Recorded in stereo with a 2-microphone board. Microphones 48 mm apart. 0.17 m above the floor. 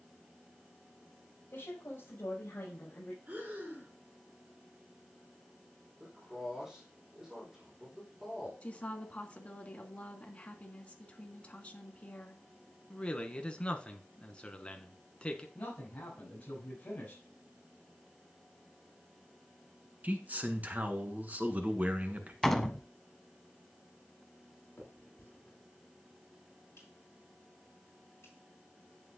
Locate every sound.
1.5 s a woman speaking: 45° left (ahead or behind), 6 m; by 3.2 s 35° left (ahead or behind), 5.5 m
3.3 s breathing: 35° right (ahead or behind), 3.5 m
6.0 s a man speaking: 15° right (ahead or behind), 6 m
8.6 s a woman speaking: 30° left (ahead or behind), 2.0 m
12.9 s a man speaking: 20° left (ahead or behind), 1.5 m
15.6 s a man speaking: 25° left (ahead or behind), 5.5 m
20.0 s a man speaking: 35° right (ahead or behind), 1.6 m
22.4 s a door slam: 5° left (ahead or behind), 0.8 m
24.8 s a finger snap: 65° left (ahead or behind), 7.5 m